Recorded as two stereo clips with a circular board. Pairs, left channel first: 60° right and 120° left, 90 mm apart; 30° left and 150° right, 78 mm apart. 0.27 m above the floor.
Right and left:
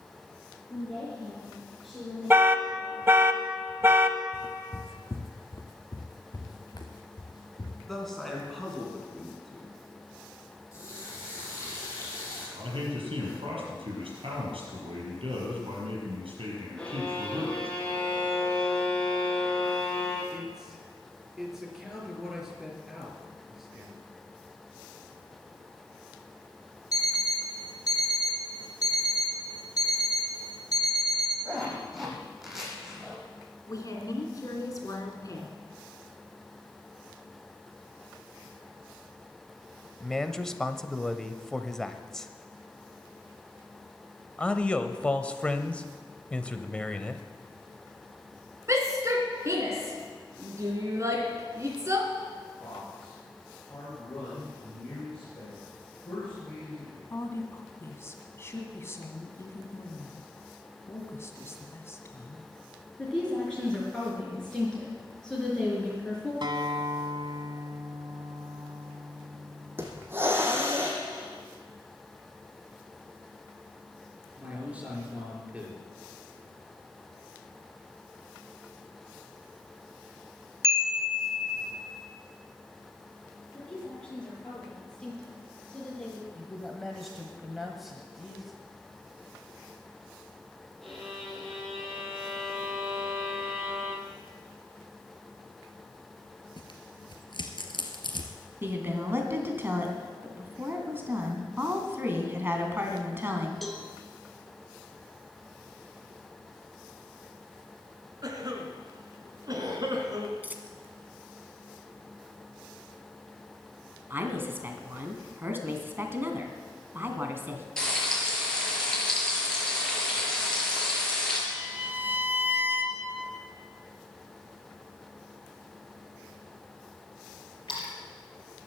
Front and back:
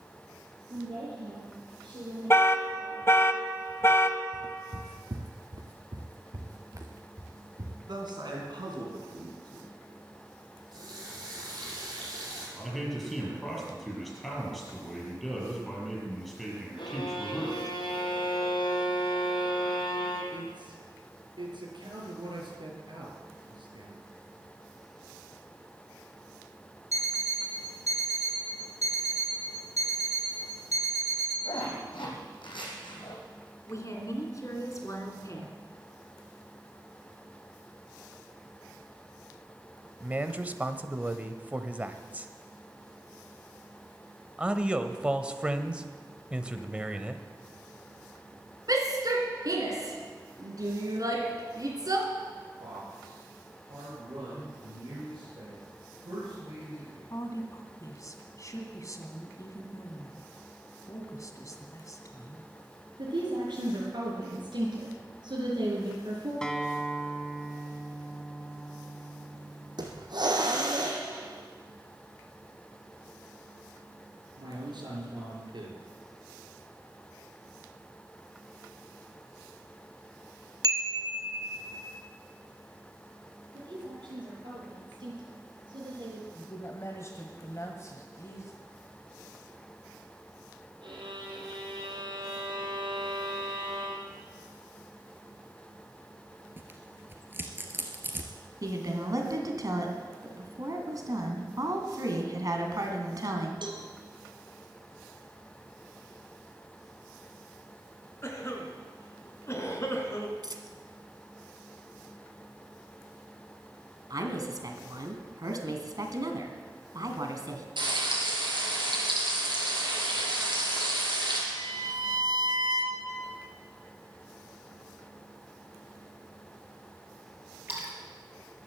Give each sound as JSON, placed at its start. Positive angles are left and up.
{"t": 0.7, "sound": "a woman speaking", "azimuth_deg": -130, "distance_m": 5.5}
{"t": 2.3, "sound": "an alarm", "azimuth_deg": 70, "distance_m": 0.9}
{"t": 4.3, "sound": "footsteps", "azimuth_deg": -125, "distance_m": 1.2}
{"t": 7.9, "sound": "a man speaking", "azimuth_deg": -145, "distance_m": 3.5}
{"t": 10.7, "sound": "a running tap", "azimuth_deg": -115, "distance_m": 7.0}
{"t": 12.6, "sound": "a man speaking", "azimuth_deg": 120, "distance_m": 6.0}
{"t": 16.8, "sound": "a violin", "azimuth_deg": 20, "distance_m": 2.5}
{"t": 20.3, "sound": "a man speaking", "azimuth_deg": -155, "distance_m": 4.0}
{"t": 26.9, "sound": "an alarm clock", "azimuth_deg": -15, "distance_m": 2.5}
{"t": 31.4, "sound": "a zipper", "azimuth_deg": 35, "distance_m": 5.0}
{"t": 33.7, "sound": "a woman speaking", "azimuth_deg": -15, "distance_m": 3.0}
{"t": 40.0, "sound": "a man speaking", "azimuth_deg": -135, "distance_m": 0.9}
{"t": 44.4, "sound": "a man speaking", "azimuth_deg": -105, "distance_m": 0.9}
{"t": 48.7, "sound": "a shout", "azimuth_deg": 175, "distance_m": 3.0}
{"t": 52.4, "sound": "a man speaking", "azimuth_deg": -135, "distance_m": 9.0}
{"t": 57.1, "sound": "a woman speaking", "azimuth_deg": -5, "distance_m": 2.0}
{"t": 63.0, "sound": "a woman speaking", "azimuth_deg": -140, "distance_m": 4.5}
{"t": 66.4, "sound": "a guitar", "azimuth_deg": 110, "distance_m": 1.2}
{"t": 69.8, "sound": "a hiss", "azimuth_deg": -175, "distance_m": 2.5}
{"t": 74.4, "sound": "a man speaking", "azimuth_deg": -165, "distance_m": 5.0}
{"t": 80.6, "sound": "a chime", "azimuth_deg": 180, "distance_m": 1.9}
{"t": 83.5, "sound": "a woman speaking", "azimuth_deg": -135, "distance_m": 7.0}
{"t": 86.3, "sound": "a man speaking", "azimuth_deg": 30, "distance_m": 1.5}
{"t": 90.8, "sound": "a violin", "azimuth_deg": -145, "distance_m": 4.0}
{"t": 96.6, "sound": "tearing paper", "azimuth_deg": -85, "distance_m": 1.8}
{"t": 98.6, "sound": "a woman speaking", "azimuth_deg": 180, "distance_m": 2.5}
{"t": 103.6, "sound": "a cowbell", "azimuth_deg": -150, "distance_m": 2.0}
{"t": 108.2, "sound": "a cough", "azimuth_deg": 80, "distance_m": 3.0}
{"t": 110.4, "sound": "a dropped coin", "azimuth_deg": -170, "distance_m": 1.3}
{"t": 114.1, "sound": "a woman speaking", "azimuth_deg": -175, "distance_m": 2.5}
{"t": 117.8, "sound": "frying", "azimuth_deg": -140, "distance_m": 5.0}
{"t": 121.5, "sound": "a violin", "azimuth_deg": -170, "distance_m": 2.0}
{"t": 127.7, "sound": "a splash", "azimuth_deg": -90, "distance_m": 4.5}